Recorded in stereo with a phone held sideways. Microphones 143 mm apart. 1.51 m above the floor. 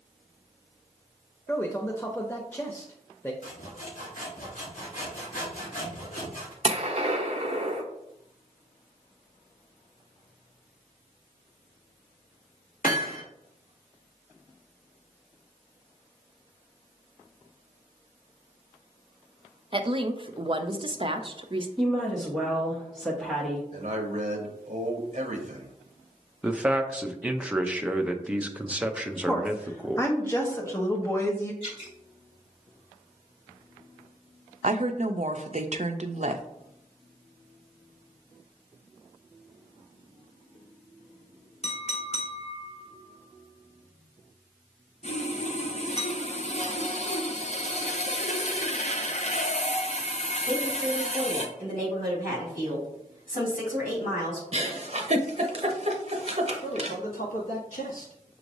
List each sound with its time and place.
1.5 s a man speaking: 15° left (ahead or behind), 0.6 m
3.4 s sawing: 55° left (ahead or behind), 1.8 m
6.6 s a gunshot: 45° right (ahead or behind), 0.7 m
12.8 s hammering: 70° left (ahead or behind), 2.0 m
19.7 s a woman speaking: 35° right (ahead or behind), 0.5 m
21.8 s a woman speaking: 5° left (ahead or behind), 1.0 m
23.7 s a man speaking: 55° right (ahead or behind), 1.0 m
26.4 s a man speaking: 10° right (ahead or behind), 0.5 m
29.3 s a woman speaking: 20° left (ahead or behind), 1.0 m
31.6 s dripping: 50° left (ahead or behind), 2 m
34.6 s a woman speaking: 50° right (ahead or behind), 0.5 m
41.6 s a clink: 45° left (ahead or behind), 0.9 m
45.0 s sawing: 50° left (ahead or behind), 0.6 m
50.5 s a woman speaking: 70° left (ahead or behind), 2.5 m
54.5 s a giggle: 45° right (ahead or behind), 0.8 m
56.6 s a man speaking: 70° left (ahead or behind), 1.2 m